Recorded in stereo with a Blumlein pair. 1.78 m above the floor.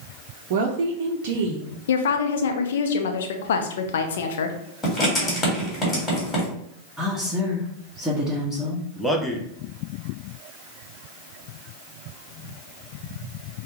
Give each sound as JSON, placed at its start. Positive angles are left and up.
{"t": 0.5, "sound": "a woman speaking", "azimuth_deg": -50, "distance_m": 0.5}
{"t": 1.9, "sound": "a woman speaking", "azimuth_deg": 60, "distance_m": 0.6}
{"t": 4.8, "sound": "writing", "azimuth_deg": 15, "distance_m": 1.7}
{"t": 7.0, "sound": "a woman speaking", "azimuth_deg": 5, "distance_m": 1.2}
{"t": 9.0, "sound": "a man speaking", "azimuth_deg": 5, "distance_m": 0.7}